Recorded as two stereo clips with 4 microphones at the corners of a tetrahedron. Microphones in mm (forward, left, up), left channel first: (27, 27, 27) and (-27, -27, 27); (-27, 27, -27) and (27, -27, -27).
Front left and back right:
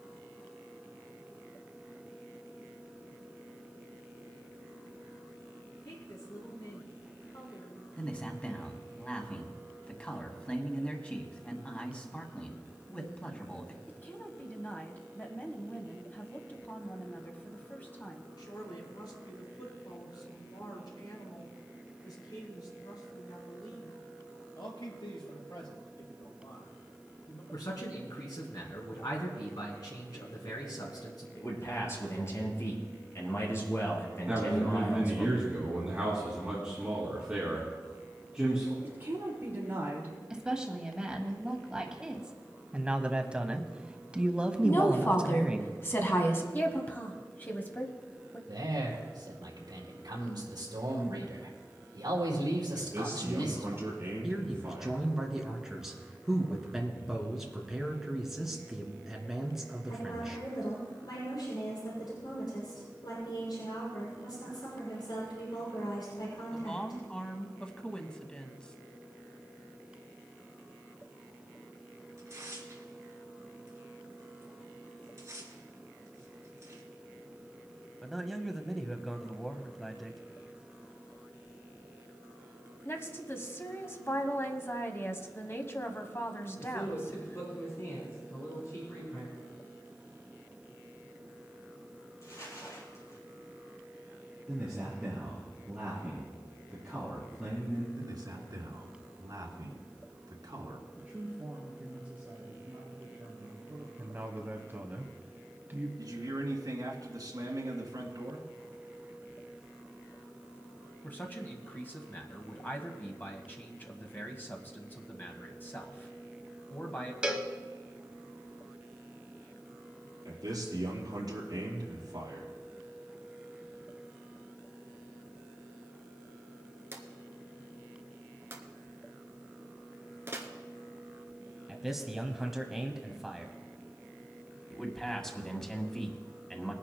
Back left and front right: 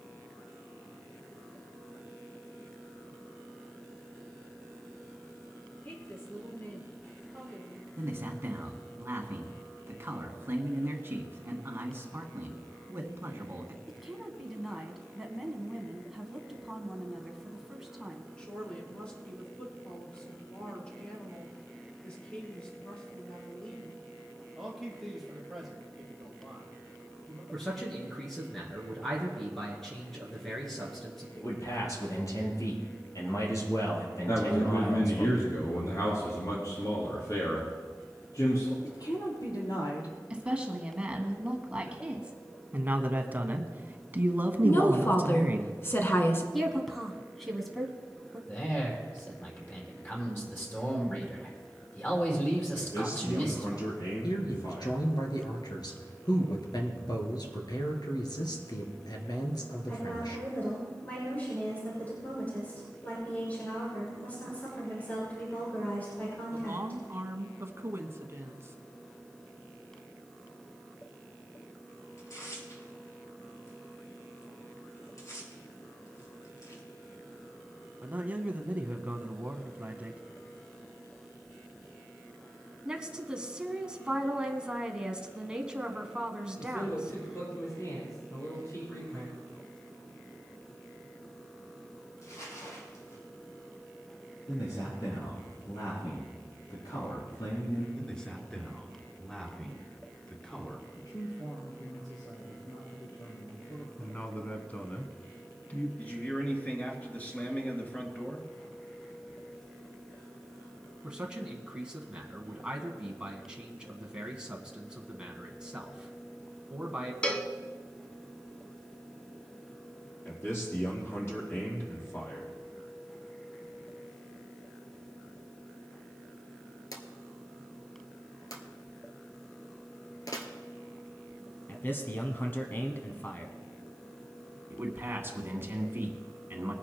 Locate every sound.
5.8 s a woman speaking: 75° left, 4 m
8.0 s a man speaking: 20° right, 1.7 m
13.9 s a woman speaking: 35° left, 1.4 m
18.4 s a woman speaking: 60° left, 4.5 m
24.6 s a man speaking: 45° left, 4 m
27.5 s a man speaking: 50° left, 2.5 m
31.4 s a man speaking: 95° left, 4 m
34.3 s a man speaking: 150° left, 2.5 m
38.8 s a woman speaking: 160° left, 5 m
40.3 s a woman speaking: 80° right, 1.6 m
42.7 s a man speaking: 75° right, 1.1 m
44.6 s a woman speaking: 90° left, 1.6 m
46.5 s a woman speaking: 50° left, 1.2 m
48.5 s a man speaking: 160° right, 4.5 m
52.8 s a man speaking: 165° left, 5 m
54.2 s a man speaking: 140° left, 2.5 m
59.9 s a woman speaking: 65° left, 6 m
66.5 s a woman speaking: 30° right, 1.2 m
72.2 s tearing paper: straight behind, 3.5 m
78.0 s a man speaking: 45° right, 1.0 m
82.8 s a woman speaking: 25° left, 1.2 m
86.6 s a man speaking: 90° left, 5 m
92.2 s crumpling: 90° left, 3 m
94.5 s a man speaking: 145° left, 4 m
98.0 s a man speaking: 145° right, 2.5 m
101.0 s a man speaking: 155° left, 3 m
104.0 s a man speaking: 175° right, 1.2 m
106.0 s a man speaking: 160° right, 2.5 m
111.0 s a man speaking: 20° left, 1.5 m
117.2 s a cowbell: straight behind, 1.2 m
120.2 s a man speaking: 165° right, 4.5 m
126.9 s a drawer: 165° left, 1.6 m
131.7 s a man speaking: 145° left, 1.1 m
134.7 s a man speaking: 35° right, 1.8 m